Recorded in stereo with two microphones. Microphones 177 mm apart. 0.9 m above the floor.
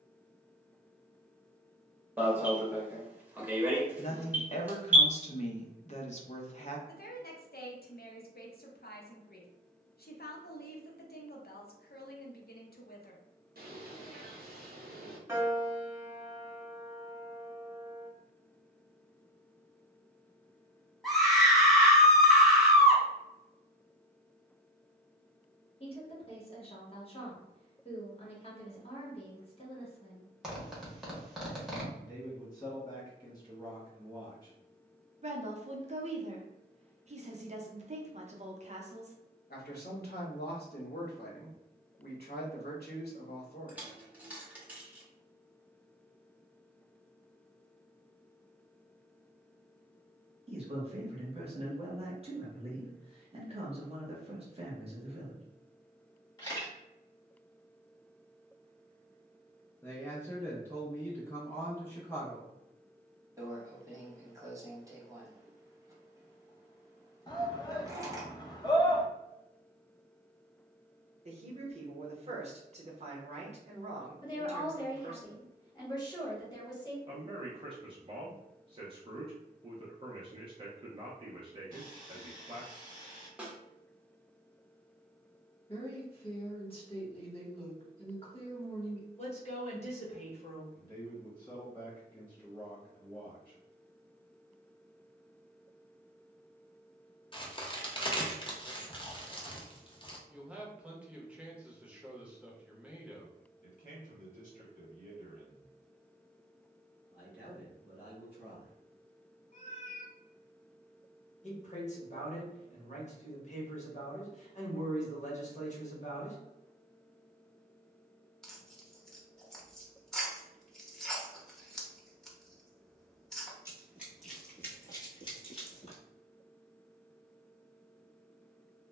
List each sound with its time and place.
2.2 s an alarm: 10° right (ahead or behind), 0.7 m
4.0 s a woman speaking: 40° left (ahead or behind), 0.6 m
6.9 s a woman speaking: 65° left (ahead or behind), 0.6 m
13.6 s a bird: 60° right (ahead or behind), 0.7 m
15.3 s a piano: 15° right (ahead or behind), 0.7 m
21.0 s a scream: centre (ahead or behind), 0.9 m
25.8 s a woman speaking: 35° left (ahead or behind), 1.0 m
30.4 s a zipper: centre (ahead or behind), 0.8 m
31.9 s a man speaking: 20° left (ahead or behind), 1.3 m
35.2 s a woman speaking: 40° right (ahead or behind), 0.6 m
39.5 s a man speaking: 65° left (ahead or behind), 0.9 m
43.7 s a dropped coin: 10° right (ahead or behind), 0.7 m
50.5 s a man speaking: 35° right (ahead or behind), 0.9 m
56.4 s a camera shutter: 25° left (ahead or behind), 1.3 m
59.8 s a man speaking: 15° left (ahead or behind), 0.5 m
63.4 s a microwave: 20° right (ahead or behind), 0.8 m
67.3 s a shout: 25° left (ahead or behind), 0.6 m
71.2 s a man speaking: 40° right (ahead or behind), 0.8 m
74.2 s a woman speaking: 25° left (ahead or behind), 1.2 m
77.0 s a man speaking: 30° right (ahead or behind), 0.5 m
81.7 s sawing: 30° left (ahead or behind), 1.3 m
83.4 s a snare drum: 10° right (ahead or behind), 0.7 m
85.7 s a woman speaking: 35° left (ahead or behind), 1.2 m
89.2 s a woman speaking: 40° left (ahead or behind), 1.0 m
90.7 s a man speaking: 25° left (ahead or behind), 1.2 m
97.3 s a crack: 30° left (ahead or behind), 0.5 m
100.3 s a man speaking: 5° right (ahead or behind), 0.7 m
103.6 s a man speaking: 50° left (ahead or behind), 1.0 m
107.1 s a man speaking: 10° right (ahead or behind), 1.2 m
109.5 s a cat meowing: 45° left (ahead or behind), 1.0 m
111.4 s a man speaking: 45° left (ahead or behind), 0.9 m
118.4 s tearing paper: 5° left (ahead or behind), 0.6 m
123.7 s running footsteps: 15° right (ahead or behind), 1.0 m; by 126.0 s 40° left (ahead or behind), 1.2 m